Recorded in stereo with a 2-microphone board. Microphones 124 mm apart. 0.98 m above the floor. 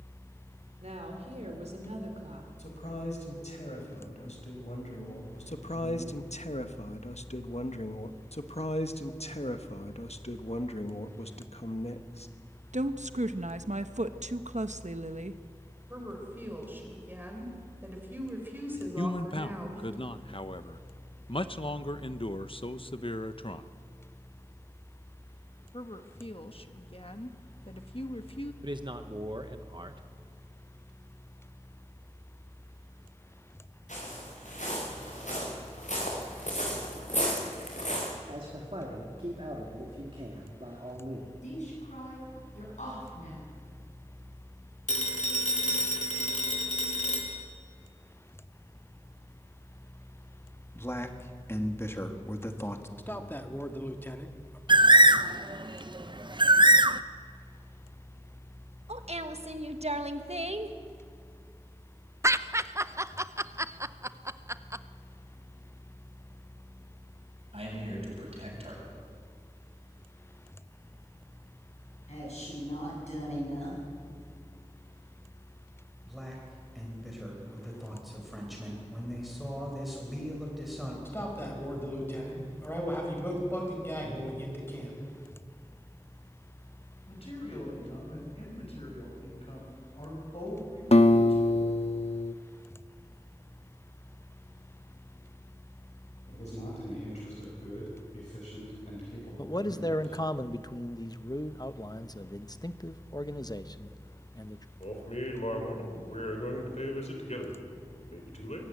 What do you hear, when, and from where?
0.8 s a woman speaking: 65° right (ahead or behind), 3.5 m
2.6 s a man speaking: 70° left (ahead or behind), 4.5 m
5.5 s a man speaking: 65° left (ahead or behind), 1.0 m
8.3 s a man speaking: 60° left (ahead or behind), 1.3 m
12.7 s a woman speaking: 75° right (ahead or behind), 0.7 m
15.9 s a woman speaking: 15° right (ahead or behind), 3.5 m
19.0 s a man speaking: 45° left (ahead or behind), 0.7 m
25.7 s a woman speaking: 50° left (ahead or behind), 1.2 m
28.6 s a man speaking: 40° right (ahead or behind), 0.8 m
33.9 s footsteps: 80° left, 8 m; by 38.1 s 75° left (ahead or behind), 4.5 m
38.3 s a man speaking: 50° right (ahead or behind), 2 m
41.4 s a woman speaking: 85° left, 9.5 m
44.9 s a phone ringing: 85° left, 2 m
50.8 s a man speaking: 20° left (ahead or behind), 1.6 m
53.0 s a man speaking: 15° left (ahead or behind), 1.5 m
54.7 s a bird: 40° right (ahead or behind), 0.5 m
58.9 s a woman speaking: 60° right (ahead or behind), 1.2 m
62.2 s laughter: 25° right (ahead or behind), 0.5 m
67.5 s a man speaking: 55° right (ahead or behind), 7 m
72.1 s a man speaking: 65° left (ahead or behind), 8.5 m
76.0 s a man speaking: centre (ahead or behind), 4 m
81.0 s a man speaking: 20° left (ahead or behind), 5.5 m
87.1 s a man speaking: 55° left (ahead or behind), 7 m
90.9 s a guitar: 60° left (ahead or behind), 0.6 m
96.3 s a man speaking: 70° left (ahead or behind), 5 m
99.4 s a man speaking: 30° left (ahead or behind), 0.7 m
104.8 s a man speaking: 65° left (ahead or behind), 3.5 m